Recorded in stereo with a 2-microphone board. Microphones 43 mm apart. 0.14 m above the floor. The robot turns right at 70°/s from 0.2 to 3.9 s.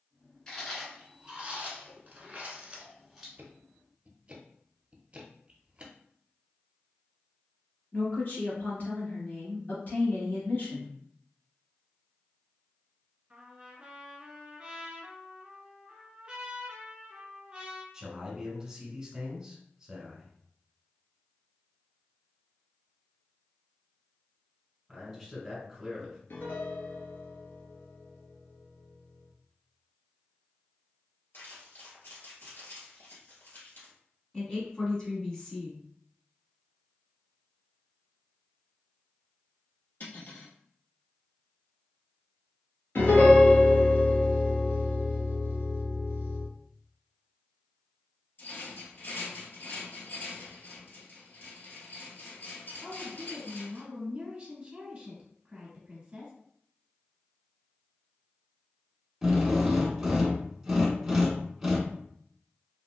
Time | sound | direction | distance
0.5 | chewing | 15° left (ahead or behind) | 1.0 m
3.4 | ticking | 60° right (ahead or behind) | 0.7 m
7.9 | a woman speaking | 50° left (ahead or behind) | 1.8 m
13.3 | a trumpet | 25° right (ahead or behind) | 1.4 m
17.9 | a man speaking | 15° right (ahead or behind) | 1.1 m
24.9 | a man speaking | centre (ahead or behind) | 1.5 m
26.3 | a piano | 60° left (ahead or behind) | 0.7 m
31.3 | crumpling | 65° left (ahead or behind) | 2.0 m
34.3 | a woman speaking | 20° left (ahead or behind) | 1.1 m
40.0 | cutlery clinking | 50° left (ahead or behind) | 1.1 m
43.0 | a piano | 55° left (ahead or behind) | 1.8 m
48.4 | a rattle | 60° left (ahead or behind) | 1.5 m
52.8 | a woman speaking | 20° right (ahead or behind) | 1.2 m
59.2 | a drill | 10° right (ahead or behind) | 0.7 m